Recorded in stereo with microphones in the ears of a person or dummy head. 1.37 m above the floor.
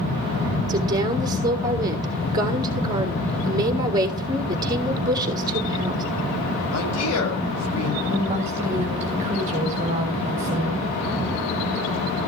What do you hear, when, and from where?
0.7 s a woman speaking: 25° right (ahead or behind), 4 m
6.7 s a man speaking: 80° left, 6.5 m
8.1 s a woman speaking: 40° right (ahead or behind), 3 m